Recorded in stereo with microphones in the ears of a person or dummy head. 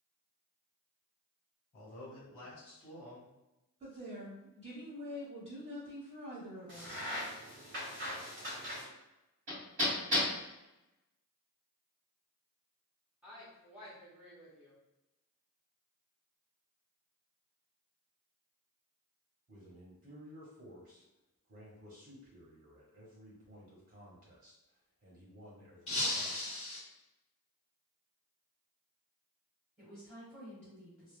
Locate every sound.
1.7 s a man speaking: 40° left (ahead or behind), 0.9 m; by 3.3 s 15° right (ahead or behind), 0.9 m
3.8 s a woman speaking: 30° right (ahead or behind), 1.2 m
6.7 s a crack: 50° right (ahead or behind), 1.3 m
9.5 s hammering: 40° right (ahead or behind), 1.6 m
13.2 s a woman speaking: 5° right (ahead or behind), 1.0 m
19.5 s a man speaking: 50° right (ahead or behind), 0.8 m
25.9 s breaking glass: 20° left (ahead or behind), 1.5 m
29.8 s a woman speaking: 5° right (ahead or behind), 1.2 m